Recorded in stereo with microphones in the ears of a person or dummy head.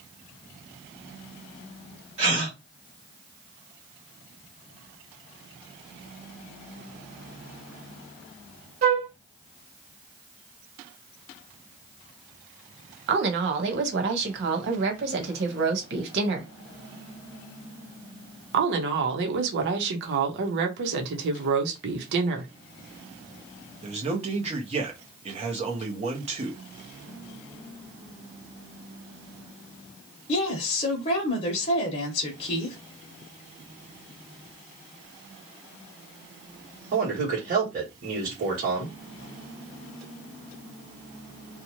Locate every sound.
2.2 s a gasp: 35° right (ahead or behind), 1.5 m
8.8 s a flute: 35° right (ahead or behind), 1.4 m
13.1 s a woman speaking: 65° right (ahead or behind), 1.1 m
18.5 s a woman speaking: 65° right (ahead or behind), 0.9 m
23.8 s a man speaking: 35° right (ahead or behind), 0.9 m
30.3 s a woman speaking: 35° left (ahead or behind), 0.9 m
36.9 s a man speaking: 45° right (ahead or behind), 1.4 m